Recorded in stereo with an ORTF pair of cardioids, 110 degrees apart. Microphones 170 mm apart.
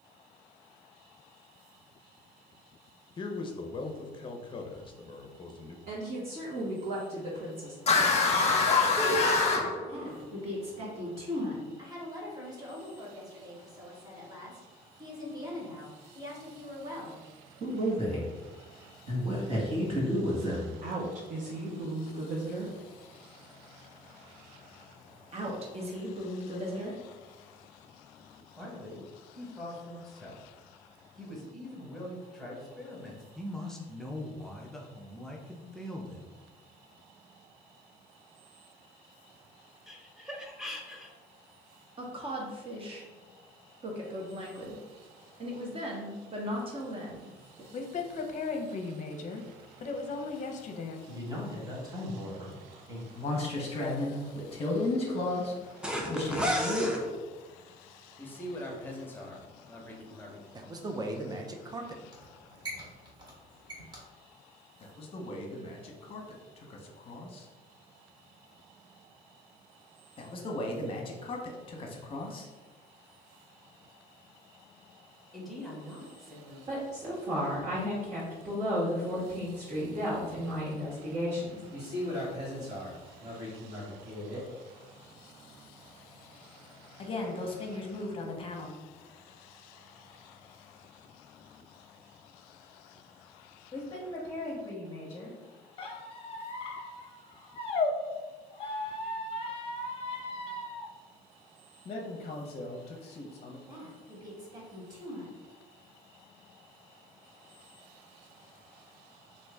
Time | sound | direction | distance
3.2 | a man speaking | 30° left | 0.6 m
5.9 | a woman speaking | 65° right | 1.2 m
7.9 | a scream | 40° left | 0.8 m
9.9 | a woman speaking | 40° right | 1.8 m
11.8 | a woman speaking | 25° right | 1.3 m
17.6 | a man speaking | 35° right | 1.6 m
20.8 | a woman speaking | 50° right | 0.7 m
25.3 | a woman speaking | 40° right | 0.9 m
28.6 | a man speaking | straight ahead | 1.3 m
33.4 | a man speaking | straight ahead | 0.5 m
39.9 | laughter | 5° right | 0.8 m
42.0 | a woman speaking | 35° right | 1.0 m
47.7 | a woman speaking | 45° left | 0.6 m
51.1 | a man speaking | 25° right | 1.3 m
53.1 | a man speaking | 40° left | 0.8 m
55.8 | a zipper | 5° right | 0.5 m
58.2 | a man speaking | 10° left | 0.9 m
60.5 | a man speaking | 25° right | 0.5 m
62.1 | a squeak | 30° right | 1.4 m
64.8 | a man speaking | 35° left | 0.9 m
70.2 | a man speaking | 35° left | 0.9 m
75.3 | a woman speaking | straight ahead | 1.3 m
76.7 | a woman speaking | 45° right | 1.5 m
81.7 | a man speaking | 45° right | 1.8 m
87.0 | a woman speaking | 35° left | 0.8 m
93.7 | a woman speaking | 25° left | 0.9 m
95.8 | a squeak | 35° left | 0.7 m
101.8 | a man speaking | 40° left | 0.7 m
103.7 | a woman speaking | 25° right | 1.4 m